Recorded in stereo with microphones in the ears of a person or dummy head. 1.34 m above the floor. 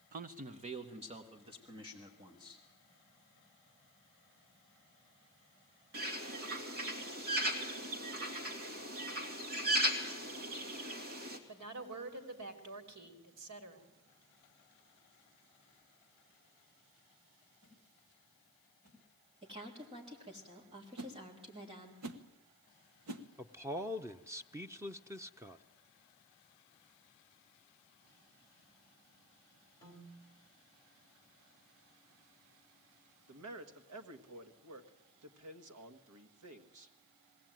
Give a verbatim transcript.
Coniston availed himself of this permission at once. But not a word of the back door key, et cetera. The Count of Monte Cristo offered his arm to Madame. Appalled in speechless disgust. The merit of every poetic work depends on three things:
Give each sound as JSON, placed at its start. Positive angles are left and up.
{"t": 0.1, "sound": "a man speaking", "side_deg": -45, "distance_m": 0.7}
{"t": 5.9, "sound": "a bird", "side_deg": -60, "distance_m": 2.5}
{"t": 11.5, "sound": "a woman speaking", "side_deg": -80, "distance_m": 3.0}
{"t": 17.6, "sound": "a whoosh", "side_deg": -70, "distance_m": 5.5}
{"t": 19.4, "sound": "a woman speaking", "side_deg": -25, "distance_m": 3.5}
{"t": 21.0, "sound": "a whoosh", "side_deg": -75, "distance_m": 1.2}
{"t": 23.4, "sound": "a man speaking", "side_deg": -10, "distance_m": 0.6}
{"t": 29.8, "sound": "a piano", "side_deg": 20, "distance_m": 2.5}
{"t": 33.3, "sound": "a man speaking", "side_deg": -80, "distance_m": 1.6}